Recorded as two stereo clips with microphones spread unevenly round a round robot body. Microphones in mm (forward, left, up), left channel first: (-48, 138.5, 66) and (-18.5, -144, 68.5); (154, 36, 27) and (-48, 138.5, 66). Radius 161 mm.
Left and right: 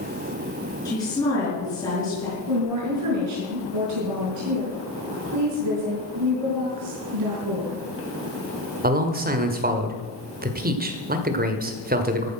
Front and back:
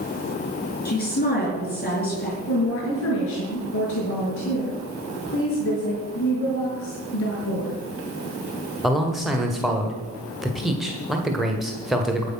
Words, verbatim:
Do you smile with satisfaction? For more information or to volunteer, please visit LibriVox dot org. A long silence followed. The peach, like the grapes, fell to the ground.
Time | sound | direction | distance
0.8 | a woman speaking | 20° left | 5 m
2.5 | a woman speaking | 60° right | 5.5 m
8.8 | a man speaking | 100° right | 1.6 m